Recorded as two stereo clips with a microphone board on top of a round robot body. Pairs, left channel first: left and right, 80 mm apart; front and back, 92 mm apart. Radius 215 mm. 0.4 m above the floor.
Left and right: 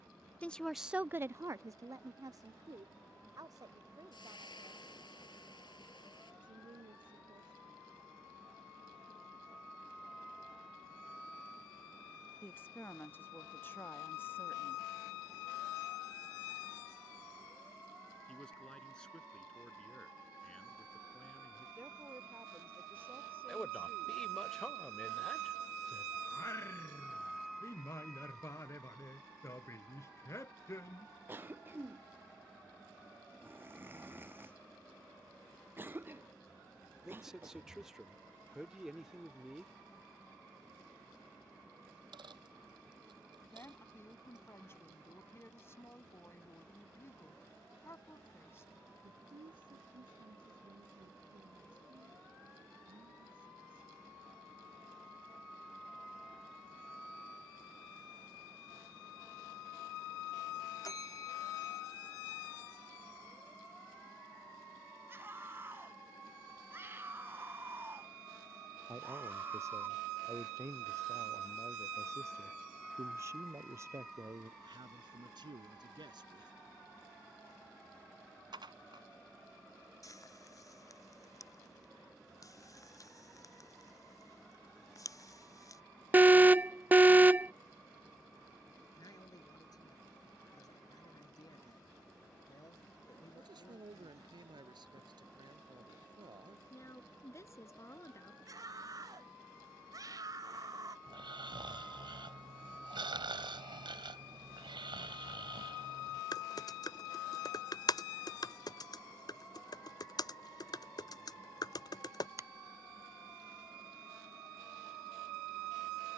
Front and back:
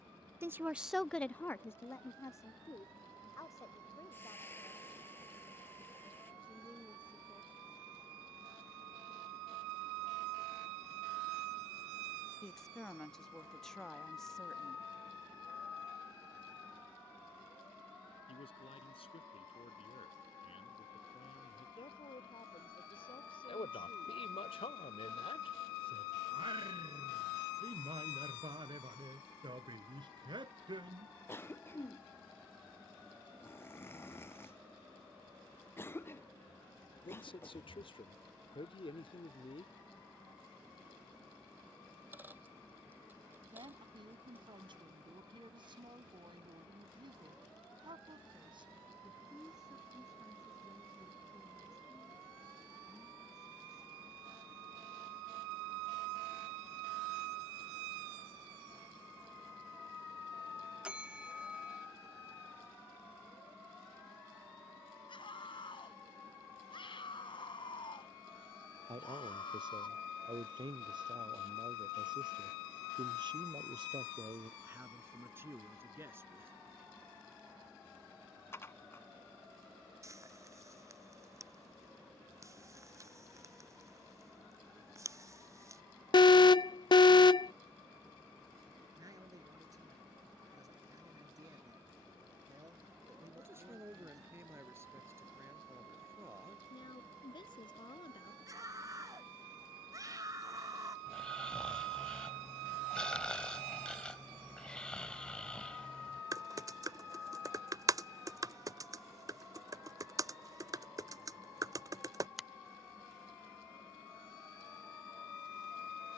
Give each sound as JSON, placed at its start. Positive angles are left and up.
{"t": 0.4, "sound": "a woman speaking", "azimuth_deg": 145}
{"t": 4.1, "sound": "frying", "azimuth_deg": 70}
{"t": 6.4, "sound": "a woman speaking", "azimuth_deg": -105}
{"t": 12.4, "sound": "a woman speaking", "azimuth_deg": 80}
{"t": 18.3, "sound": "a man speaking", "azimuth_deg": 10}
{"t": 21.8, "sound": "a woman speaking", "azimuth_deg": -25}
{"t": 23.5, "sound": "a man speaking", "azimuth_deg": 5}
{"t": 26.3, "sound": "singing", "azimuth_deg": 145}
{"t": 31.3, "sound": "a cough", "azimuth_deg": -45}
{"t": 37.0, "sound": "a man speaking", "azimuth_deg": -5}
{"t": 41.9, "sound": "a dropped coin", "azimuth_deg": -110}
{"t": 43.5, "sound": "a woman speaking", "azimuth_deg": 150}
{"t": 49.0, "sound": "a woman speaking", "azimuth_deg": -95}
{"t": 60.8, "sound": "a bell", "azimuth_deg": 105}
{"t": 65.1, "sound": "a scream", "azimuth_deg": -30}
{"t": 68.9, "sound": "a man speaking", "azimuth_deg": -145}
{"t": 74.6, "sound": "a man speaking", "azimuth_deg": -115}
{"t": 78.5, "sound": "dishes clattering", "azimuth_deg": -65}
{"t": 80.0, "sound": "frying", "azimuth_deg": 125}
{"t": 86.1, "sound": "an alarm", "azimuth_deg": -25}
{"t": 88.9, "sound": "a man speaking", "azimuth_deg": 130}
{"t": 93.3, "sound": "a man speaking", "azimuth_deg": -115}
{"t": 96.7, "sound": "a woman speaking", "azimuth_deg": 35}
{"t": 98.5, "sound": "a scream", "azimuth_deg": -130}
{"t": 101.1, "sound": "snoring", "azimuth_deg": -80}
{"t": 106.3, "sound": "typing on a keyboard", "azimuth_deg": 125}
{"t": 112.4, "sound": "a finger snap", "azimuth_deg": -95}